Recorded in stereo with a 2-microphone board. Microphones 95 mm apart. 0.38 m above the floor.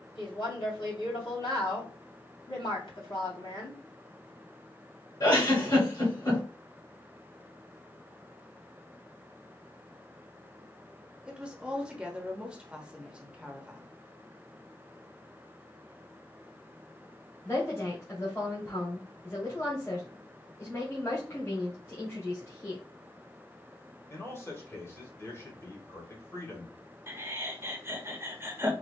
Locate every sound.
0.2 s a woman speaking: 60° left (ahead or behind), 2.5 m
5.2 s a giggle: 45° left (ahead or behind), 2.5 m
11.3 s a woman speaking: 10° right (ahead or behind), 0.8 m
17.4 s a woman speaking: 25° left (ahead or behind), 1.7 m
24.1 s a man speaking: 25° left (ahead or behind), 1.5 m
27.1 s laughter: 25° right (ahead or behind), 0.9 m